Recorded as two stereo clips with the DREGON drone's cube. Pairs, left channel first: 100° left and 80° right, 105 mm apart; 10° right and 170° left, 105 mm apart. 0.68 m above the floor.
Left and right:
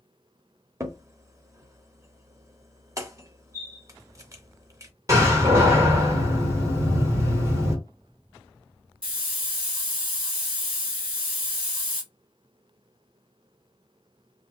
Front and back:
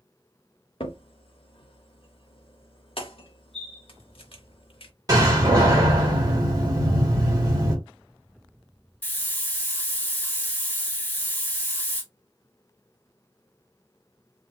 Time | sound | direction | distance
0.8 | a crack | 20° right | 0.6 m
5.1 | a door slam | 135° right | 1.7 m
9.0 | a hiss | 85° right | 1.8 m